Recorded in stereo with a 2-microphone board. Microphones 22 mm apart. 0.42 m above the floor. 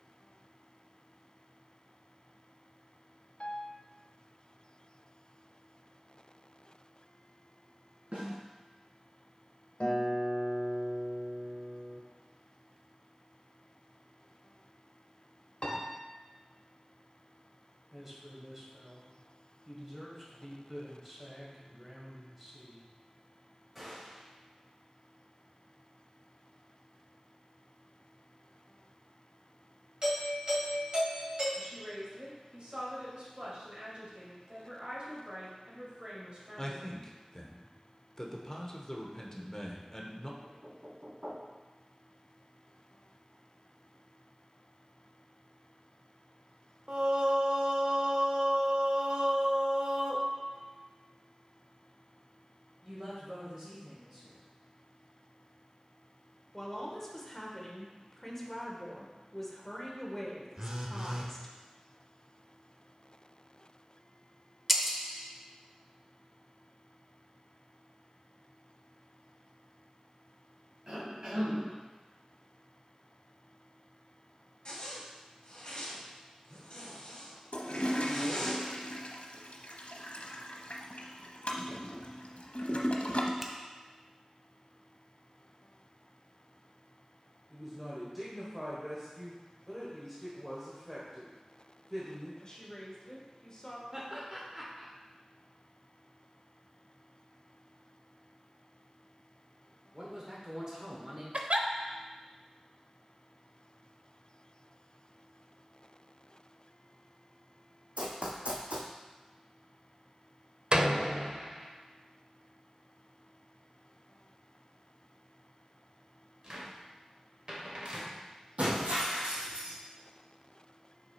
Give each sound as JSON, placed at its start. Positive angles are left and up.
{"t": 3.4, "sound": "a piano", "side_deg": 70, "distance_m": 0.6}
{"t": 8.1, "sound": "a snare drum", "side_deg": -75, "distance_m": 3.0}
{"t": 9.8, "sound": "a guitar", "side_deg": 60, "distance_m": 1.2}
{"t": 15.6, "sound": "a piano", "side_deg": 45, "distance_m": 1.2}
{"t": 17.9, "sound": "a man speaking", "side_deg": -10, "distance_m": 1.8}
{"t": 23.8, "sound": "a gunshot", "side_deg": -10, "distance_m": 2.5}
{"t": 30.0, "sound": "a doorbell", "side_deg": -45, "distance_m": 2.5}
{"t": 31.5, "sound": "a woman speaking", "side_deg": -45, "distance_m": 2.5}
{"t": 36.6, "sound": "a man speaking", "side_deg": 25, "distance_m": 0.9}
{"t": 40.4, "sound": "knocking", "side_deg": -60, "distance_m": 2.5}
{"t": 46.9, "sound": "singing", "side_deg": -40, "distance_m": 0.6}
{"t": 52.8, "sound": "a woman speaking", "side_deg": -20, "distance_m": 1.9}
{"t": 56.5, "sound": "a woman speaking", "side_deg": 15, "distance_m": 1.2}
{"t": 60.6, "sound": "a phone buzzing", "side_deg": -35, "distance_m": 0.8}
{"t": 64.7, "sound": "breaking glass", "side_deg": -15, "distance_m": 0.8}
{"t": 70.9, "sound": "a cough", "side_deg": -20, "distance_m": 3.0}
{"t": 74.7, "sound": "a zipper", "side_deg": 40, "distance_m": 2.5}
{"t": 77.5, "sound": "a toilet flushing", "side_deg": 80, "distance_m": 0.7}
{"t": 83.4, "sound": "a finger snap", "side_deg": -10, "distance_m": 0.5}
{"t": 87.5, "sound": "a woman speaking", "side_deg": -5, "distance_m": 1.4}
{"t": 92.4, "sound": "a woman speaking", "side_deg": 35, "distance_m": 1.3}
{"t": 93.9, "sound": "laughter", "side_deg": -25, "distance_m": 1.0}
{"t": 99.9, "sound": "a man speaking", "side_deg": -30, "distance_m": 1.2}
{"t": 101.3, "sound": "a giggle", "side_deg": -60, "distance_m": 0.6}
{"t": 108.0, "sound": "running footsteps", "side_deg": -70, "distance_m": 1.2}
{"t": 110.7, "sound": "a door slam", "side_deg": -50, "distance_m": 1.0}
{"t": 116.4, "sound": "a cupboard door", "side_deg": -45, "distance_m": 1.5}
{"t": 118.6, "sound": "breaking glass", "side_deg": -80, "distance_m": 3.0}